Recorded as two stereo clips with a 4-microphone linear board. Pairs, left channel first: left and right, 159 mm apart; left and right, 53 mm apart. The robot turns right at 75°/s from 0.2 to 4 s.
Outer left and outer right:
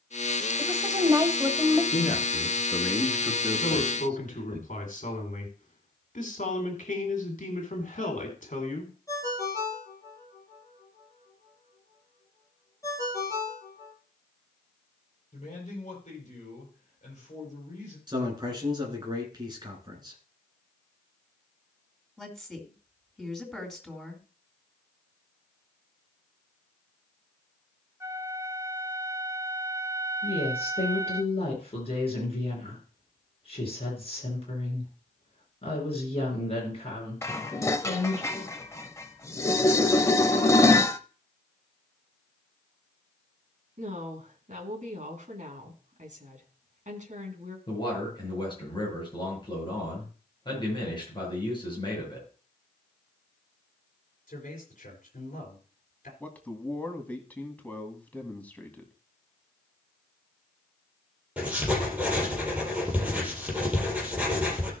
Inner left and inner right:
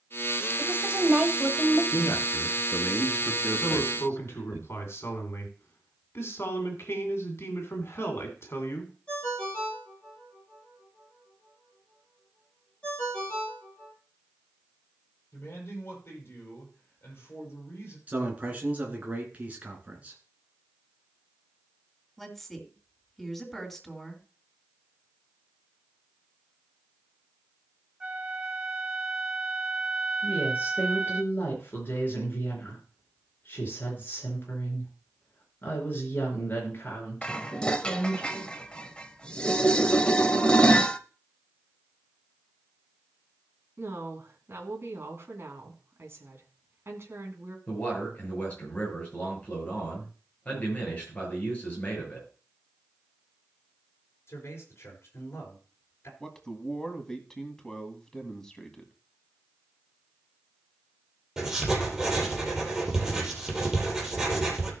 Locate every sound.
0.6 s a woman speaking: 25° right (ahead or behind), 1.2 m; by 1.8 s 10° right (ahead or behind), 1.2 m
1.9 s a man speaking: 95° left, 2.5 m; by 4.6 s 110° right, 2.5 m
3.6 s a man speaking: 50° left (ahead or behind), 2.5 m; by 8.9 s 55° left (ahead or behind), 2.5 m
9.1 s a ringtone: 20° left (ahead or behind), 4 m
15.3 s a man speaking: 50° left (ahead or behind), 7 m
18.1 s a man speaking: 25° right (ahead or behind), 3 m
22.2 s a woman speaking: centre (ahead or behind), 3 m
28.0 s a flute: 20° right (ahead or behind), 1.5 m
30.2 s a woman speaking: 40° left (ahead or behind), 4.5 m
37.2 s dishes clattering: 20° left (ahead or behind), 0.7 m
43.8 s a woman speaking: 50° right (ahead or behind), 2.5 m
47.7 s a man speaking: 30° left (ahead or behind), 6 m
54.3 s a man speaking: 55° left (ahead or behind), 4.5 m
56.2 s a man speaking: 10° left (ahead or behind), 2.0 m
61.4 s writing: 10° right (ahead or behind), 5 m